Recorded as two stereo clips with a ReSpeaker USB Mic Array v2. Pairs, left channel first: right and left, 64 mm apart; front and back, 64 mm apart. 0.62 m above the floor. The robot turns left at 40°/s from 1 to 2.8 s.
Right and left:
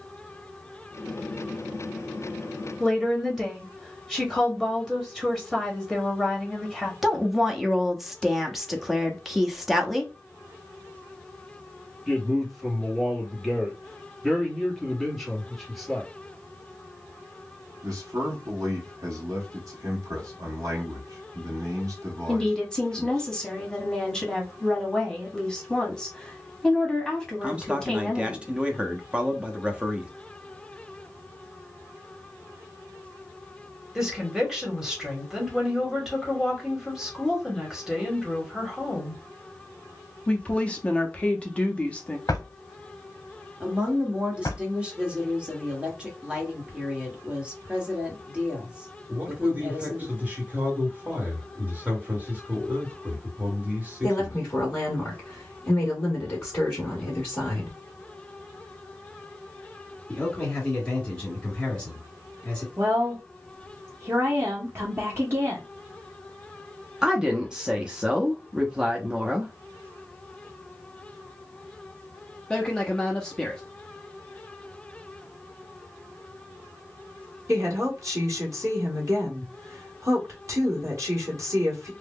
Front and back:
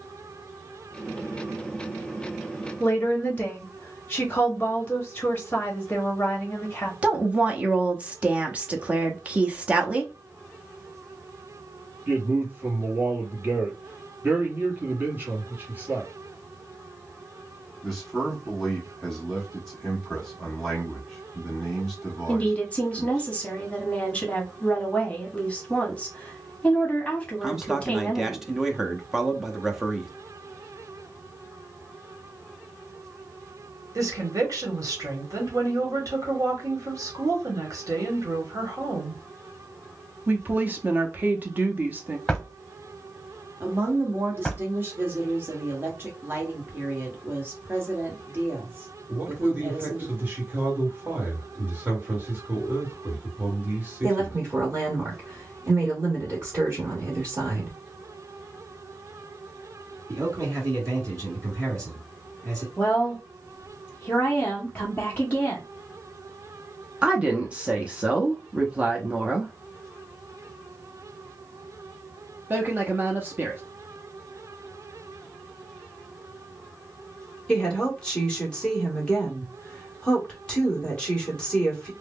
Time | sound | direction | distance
2.8 | a woman speaking | 15° left | 1.0 m
7.0 | a woman speaking | 170° left | 0.6 m
12.1 | a man speaking | straight behind | 1.2 m
17.8 | a man speaking | 85° left | 1.2 m
22.3 | a woman speaking | 25° right | 1.1 m
27.4 | a man speaking | 110° left | 0.5 m
34.0 | a woman speaking | 170° left | 1.3 m
40.3 | a woman speaking | 150° right | 0.6 m
42.3 | a drawer | 80° right | 0.7 m
43.6 | a woman speaking | 155° left | 1.3 m
49.1 | a man speaking | 135° left | 1.3 m
54.0 | a woman speaking | 145° right | 1.6 m
60.1 | a man speaking | 165° right | 2 m
62.8 | a woman speaking | 60° left | 0.8 m
67.0 | a woman speaking | 145° left | 0.6 m
72.5 | a man speaking | 160° right | 0.6 m
77.5 | a woman speaking | 75° left | 1.6 m